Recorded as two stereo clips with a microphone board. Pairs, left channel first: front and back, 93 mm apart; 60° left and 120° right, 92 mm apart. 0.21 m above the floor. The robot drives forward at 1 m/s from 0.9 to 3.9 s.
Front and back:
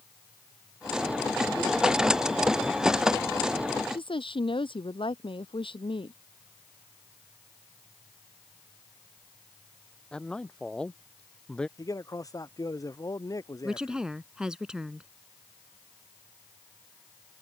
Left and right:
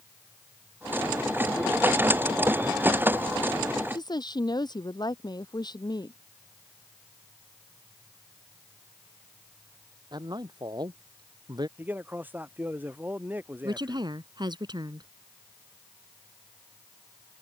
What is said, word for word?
She says she knows he would like me if we should meet. At nightfall, to get across that field as if old Nick was after. Richard Hare has returned.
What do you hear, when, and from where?
3.9 s a woman speaking: 20° left
10.1 s a man speaking: 80° right
11.8 s a man speaking: 50° right
13.6 s a woman speaking: 100° right